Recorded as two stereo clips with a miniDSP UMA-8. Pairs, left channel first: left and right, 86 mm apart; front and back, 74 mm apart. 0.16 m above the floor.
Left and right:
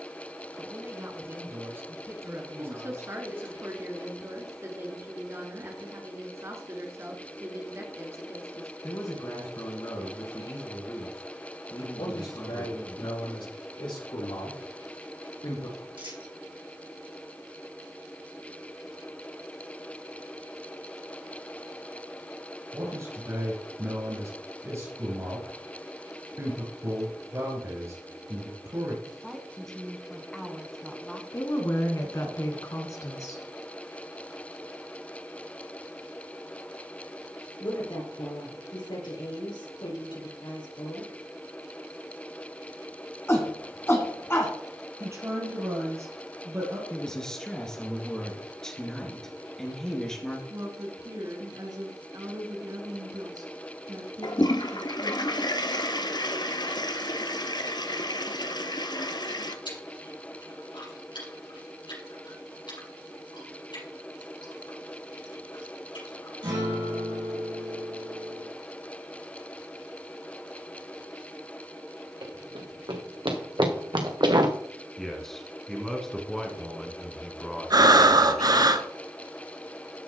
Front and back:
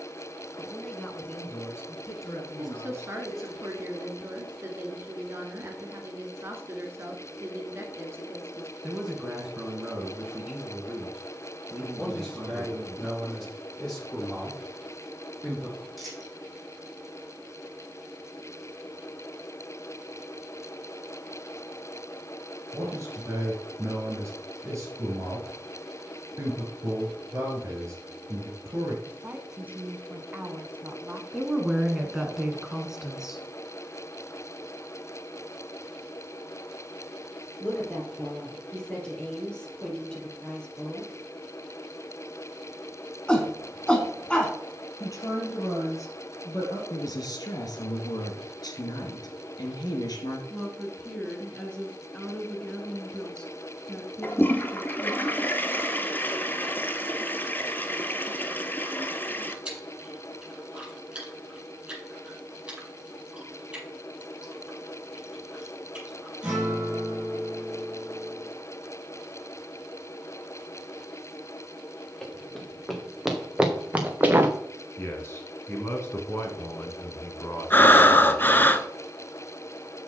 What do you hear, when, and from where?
0.6 s a man speaking: 65° right, 1.3 m; by 3.6 s 30° right, 2.5 m
2.6 s a woman speaking: 140° right, 2 m
8.8 s a man speaking: 105° left, 2 m
12.0 s a man speaking: 85° left, 5.5 m
16.0 s a dropped coin: 90° right, 3.5 m
22.7 s a man speaking: 135° right, 3 m
29.1 s a woman speaking: 165° left, 1.4 m
31.3 s a woman speaking: 100° left, 1.8 m
37.6 s a woman speaking: 75° left, 3.5 m
43.3 s a shout: 60° left, 1.2 m
45.0 s a woman speaking: 40° right, 3 m
46.9 s a woman speaking: 5° left, 2.5 m
50.5 s a woman speaking: 75° right, 2.5 m
54.2 s a toilet flushing: 60° left, 0.7 m
59.6 s chewing: 100° left, 5.5 m
66.4 s a guitar: 105° right, 3.5 m
72.2 s running footsteps: 85° right, 2.5 m; by 74.5 s 125° right, 1.5 m
75.0 s a man speaking: 10° left, 2.0 m
77.7 s breathing: 60° right, 0.7 m